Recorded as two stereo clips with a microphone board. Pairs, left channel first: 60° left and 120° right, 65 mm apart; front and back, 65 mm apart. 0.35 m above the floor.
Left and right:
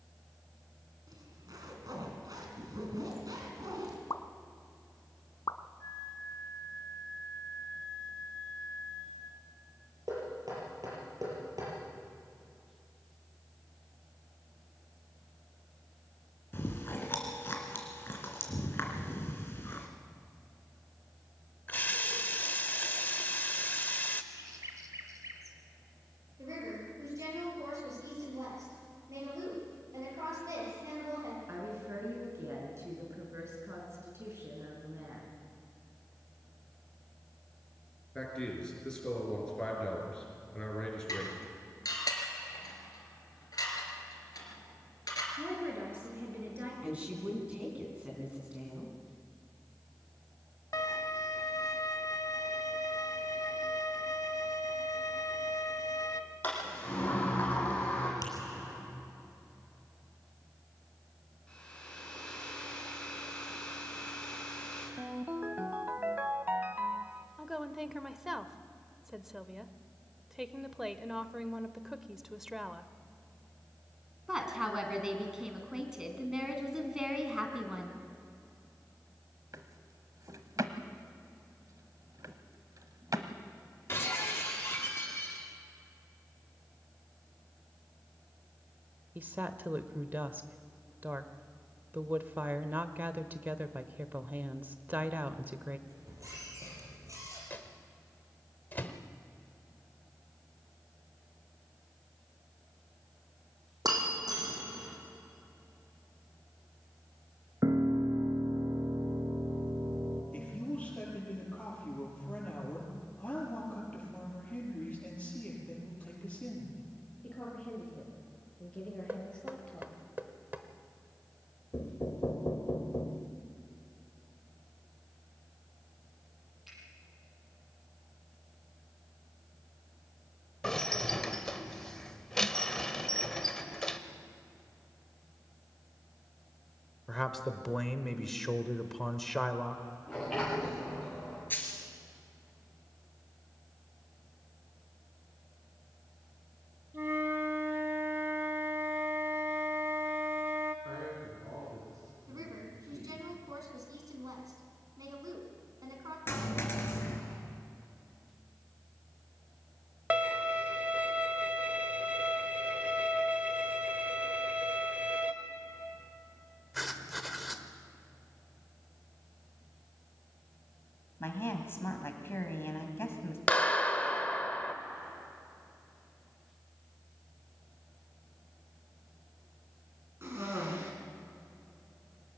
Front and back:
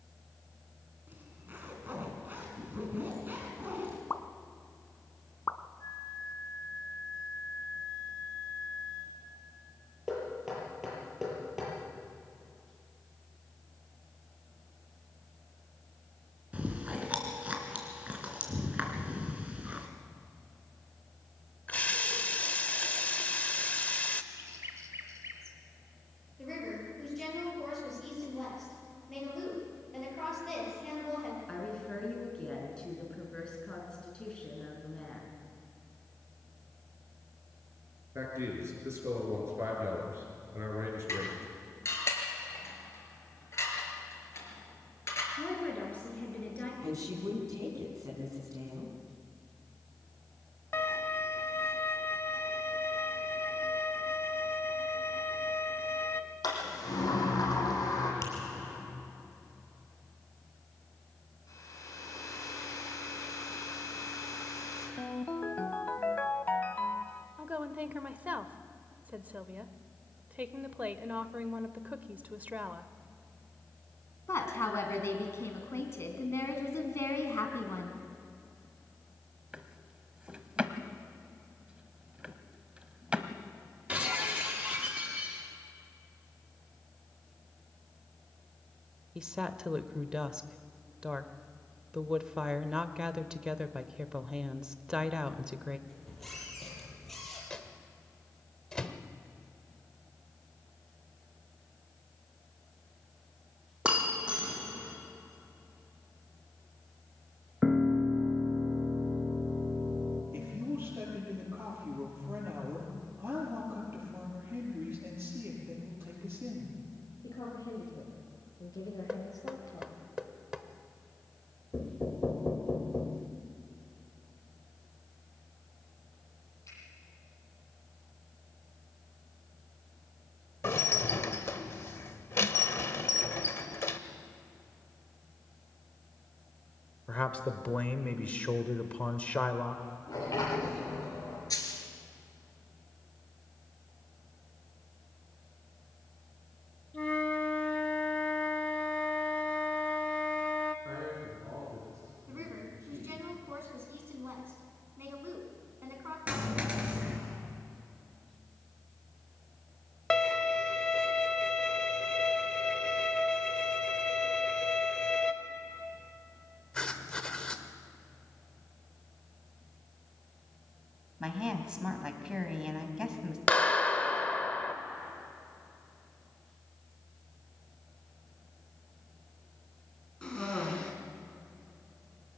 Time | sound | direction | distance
1.1 | a zipper | 120° right | 3.5 m
4.1 | a pop | 55° left | 1.0 m
5.8 | a flute | 30° left | 5 m
10.1 | knocking | 95° right | 8 m
16.5 | chewing | 115° left | 2 m
21.7 | a running tap | 40° left | 0.8 m
24.3 | a bird | 145° right | 2 m
26.4 | a woman speaking | 85° right | 10 m
31.5 | a woman speaking | 75° right | 5 m
38.1 | a man speaking | 140° left | 6 m
41.1 | dishes clattering | 40° left | 4 m
45.4 | a woman speaking | 65° right | 6 m
46.8 | a woman speaking | 170° left | 4 m
50.7 | a violin | 45° left | 1.0 m
56.4 | a sliding door | straight ahead | 5.5 m
58.2 | a finger snap | 35° left | 5.5 m
61.5 | a hair dryer | 10° right | 4.5 m
65.0 | a ringtone | 60° right | 0.7 m
67.4 | a woman speaking | 165° left | 0.9 m
74.3 | a woman speaking | 40° right | 3 m
79.5 | a drawer | 110° right | 1.2 m
83.9 | breaking glass | 115° left | 6.5 m
89.2 | a woman speaking | 115° right | 0.9 m
95.9 | a squeak | 85° right | 6 m
97.5 | a microwave | 65° left | 1.1 m
103.8 | breaking glass | 110° right | 8 m
107.6 | a piano | 95° right | 2 m
110.3 | a man speaking | 130° left | 7.5 m
117.2 | a woman speaking | 15° right | 7 m
119.1 | knocking | 120° right | 1.2 m
121.7 | knocking | 65° left | 1.0 m
126.7 | a finger snap | 35° right | 10 m
130.6 | dishes clattering | 15° right | 0.9 m
137.1 | a man speaking | 20° right | 1.1 m
140.1 | a sliding door | 20° right | 9.5 m
141.5 | a dropped coin | straight ahead | 2.5 m
146.9 | a flute | 70° right | 1.1 m
150.8 | a man speaking | 140° right | 5.5 m
152.3 | a woman speaking | 130° right | 3.5 m
156.3 | a dropped coin | 115° left | 2.5 m
160.1 | a violin | 70° right | 1.2 m
166.7 | writing | 35° right | 1.5 m
171.2 | a woman speaking | 105° left | 2.5 m
173.5 | a clap | 30° left | 1.2 m
180.2 | a cough | 70° right | 5 m